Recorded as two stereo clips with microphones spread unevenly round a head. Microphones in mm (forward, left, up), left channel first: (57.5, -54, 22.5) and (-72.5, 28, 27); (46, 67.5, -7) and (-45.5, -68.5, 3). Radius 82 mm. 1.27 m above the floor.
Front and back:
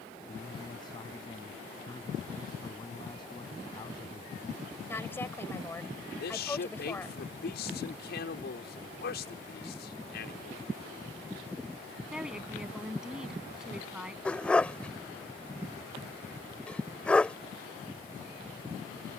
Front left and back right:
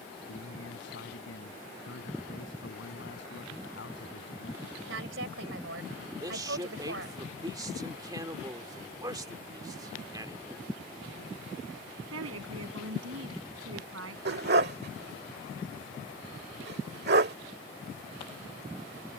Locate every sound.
0.3 s a man speaking: 35° left
4.9 s a woman speaking: 110° right
6.2 s a man speaking: 55° right
12.1 s a woman speaking: 125° right
14.2 s a dog barking: 115° right